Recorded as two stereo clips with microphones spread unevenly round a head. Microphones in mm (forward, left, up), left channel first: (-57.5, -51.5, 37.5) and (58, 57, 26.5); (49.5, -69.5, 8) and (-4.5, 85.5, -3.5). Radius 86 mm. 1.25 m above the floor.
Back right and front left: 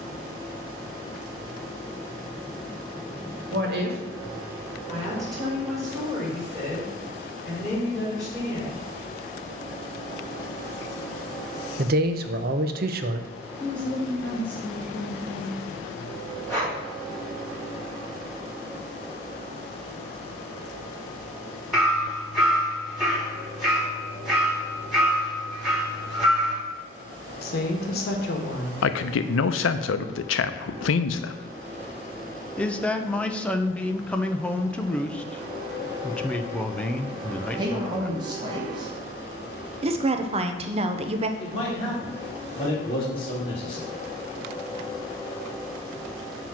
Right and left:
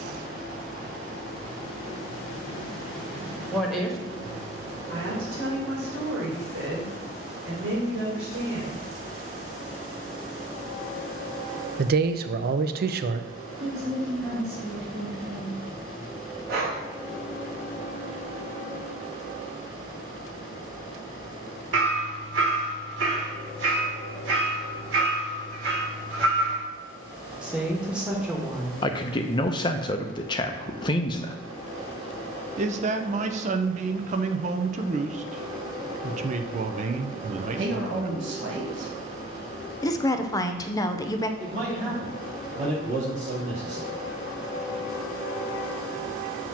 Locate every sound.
3.5 s a woman speaking: 20° left, 1.7 m
4.9 s a woman speaking: 135° left, 3 m
11.8 s a man speaking: 80° left, 0.5 m
13.6 s a woman speaking: 140° left, 3 m
16.5 s breathing: 145° left, 2.5 m
21.7 s hammering: 130° left, 2.5 m
27.4 s a woman speaking: 165° right, 1.2 m
28.8 s a man speaking: 135° right, 0.6 m
32.6 s a man speaking: 140° left, 0.6 m
37.6 s a man speaking: 105° left, 1.9 m
39.8 s a woman speaking: straight ahead, 0.7 m
41.4 s a man speaking: 160° left, 1.9 m